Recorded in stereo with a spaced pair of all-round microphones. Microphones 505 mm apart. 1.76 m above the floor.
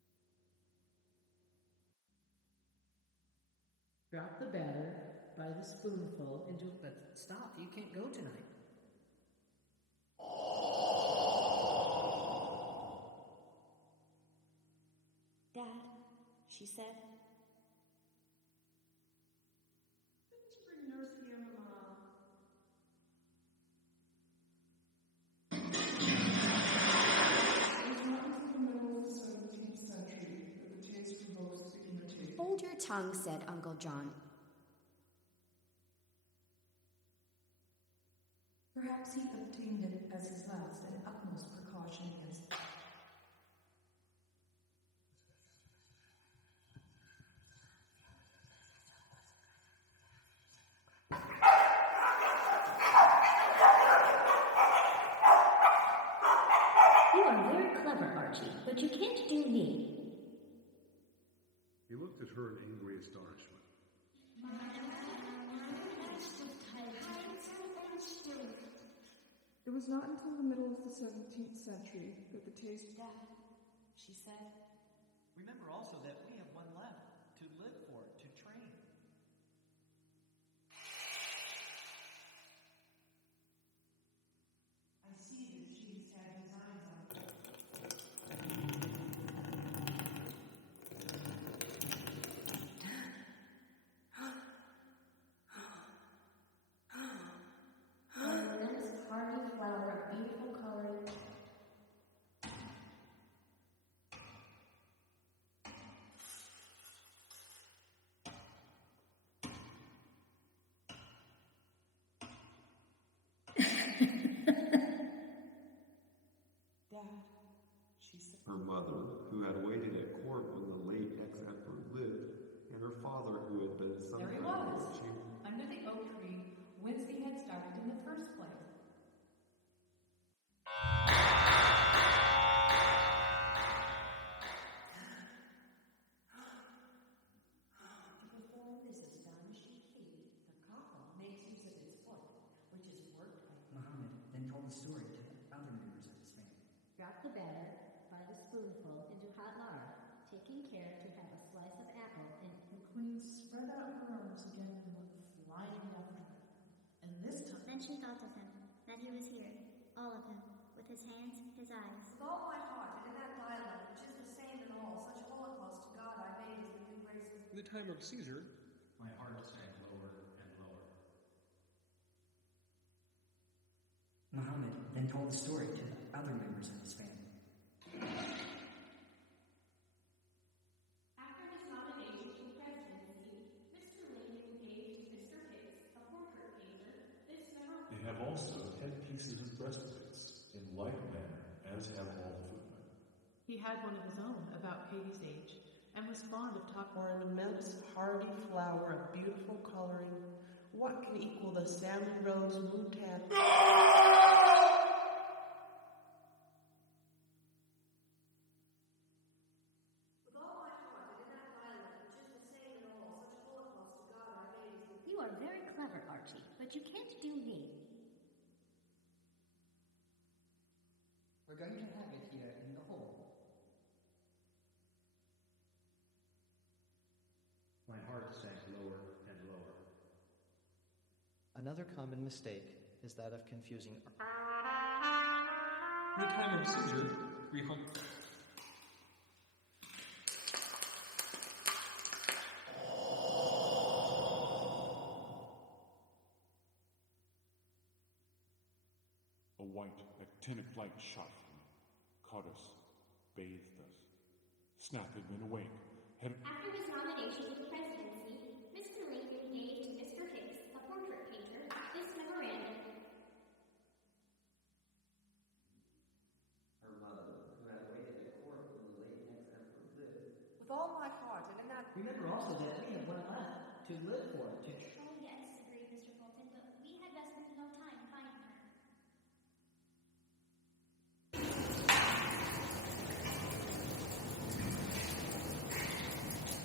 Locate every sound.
4.1 s a woman speaking: 20° left (ahead or behind), 1.0 m
6.8 s a man speaking: 20° right (ahead or behind), 1.0 m
10.2 s breathing: 15° left (ahead or behind), 2 m
15.5 s a woman speaking: 15° right (ahead or behind), 0.7 m
20.3 s a woman speaking: 80° right, 4.5 m
25.5 s a toilet flushing: 25° right (ahead or behind), 1.1 m
27.8 s a woman speaking: 85° right, 3.5 m
32.4 s a woman speaking: centre (ahead or behind), 0.6 m
38.8 s a woman speaking: 65° left (ahead or behind), 2.5 m
42.5 s a clap: 25° right (ahead or behind), 1.6 m
45.1 s whispering: 30° left (ahead or behind), 0.6 m
51.1 s a dog barking: 40° left (ahead or behind), 1.7 m
57.1 s a woman speaking: 10° right (ahead or behind), 1.6 m
61.9 s a man speaking: 30° right (ahead or behind), 0.7 m
64.1 s a cupboard door: 80° left, 2 m
69.7 s a woman speaking: 30° left (ahead or behind), 0.5 m
73.0 s a woman speaking: 45° left (ahead or behind), 1.7 m
75.4 s a man speaking: 55° right (ahead or behind), 0.8 m
80.7 s sawing: 40° right (ahead or behind), 3 m
85.0 s a woman speaking: 70° right (ahead or behind), 3.5 m
87.1 s dripping: 60° left (ahead or behind), 0.7 m
92.8 s a gasp: 35° left (ahead or behind), 1.0 m
98.2 s a woman speaking: 65° left (ahead or behind), 3 m
101.1 s an alarm clock: 55° right (ahead or behind), 2.5 m
106.1 s cutlery clinking: 60° left (ahead or behind), 3 m
108.2 s an alarm clock: 15° left (ahead or behind), 1.3 m
113.6 s a giggle: 25° left (ahead or behind), 0.7 m
116.9 s a woman speaking: 10° right (ahead or behind), 1.6 m
118.5 s a man speaking: 40° right (ahead or behind), 1.1 m
124.2 s a woman speaking: 70° right (ahead or behind), 2.5 m
130.7 s a clap: 65° right (ahead or behind), 5 m
134.8 s a gasp: 40° right (ahead or behind), 4.5 m
138.2 s a woman speaking: 75° right (ahead or behind), 1.4 m
143.7 s a man speaking: 65° left (ahead or behind), 1.7 m
147.0 s a woman speaking: 40° right (ahead or behind), 0.8 m
152.7 s a woman speaking: 45° right (ahead or behind), 2 m
157.7 s a woman speaking: 20° right (ahead or behind), 1.0 m
162.1 s a woman speaking: 75° right (ahead or behind), 3.5 m
167.5 s a man speaking: 20° right (ahead or behind), 0.5 m
169.0 s a man speaking: 45° left (ahead or behind), 2 m
174.3 s a man speaking: 65° right (ahead or behind), 1.6 m
177.8 s a drawer: 20° left (ahead or behind), 2.5 m
181.2 s a woman speaking: 60° right (ahead or behind), 3.5 m
187.9 s a man speaking: 15° right (ahead or behind), 2.5 m
193.5 s a woman speaking: 40° left (ahead or behind), 0.7 m
196.9 s a woman speaking: 60° left (ahead or behind), 1.1 m
203.3 s a scream: 45° right (ahead or behind), 2 m
210.2 s a woman speaking: 30° right (ahead or behind), 5.5 m
215.1 s a woman speaking: 45° right (ahead or behind), 0.8 m
221.5 s a man speaking: 65° left (ahead or behind), 1.8 m
227.9 s a man speaking: 20° right (ahead or behind), 1.2 m
231.6 s a man speaking: centre (ahead or behind), 0.6 m
234.2 s a trumpet: 30° right (ahead or behind), 0.8 m
236.2 s a man speaking: 55° left (ahead or behind), 1.1 m
237.9 s a crack: 55° right (ahead or behind), 3 m
240.3 s frying: 20° right (ahead or behind), 0.9 m
242.7 s breathing: 25° right (ahead or behind), 0.8 m
249.6 s a man speaking: 15° left (ahead or behind), 0.7 m
256.4 s a woman speaking: 40° right (ahead or behind), 3.5 m
261.7 s a clap: 50° right (ahead or behind), 4.5 m
266.8 s a man speaking: 85° right, 4 m
270.6 s a woman speaking: 60° right (ahead or behind), 0.9 m
271.9 s a man speaking: 40° left (ahead or behind), 1.4 m
275.0 s a woman speaking: 75° right (ahead or behind), 2.5 m
281.3 s ticking: 20° left (ahead or behind), 2.5 m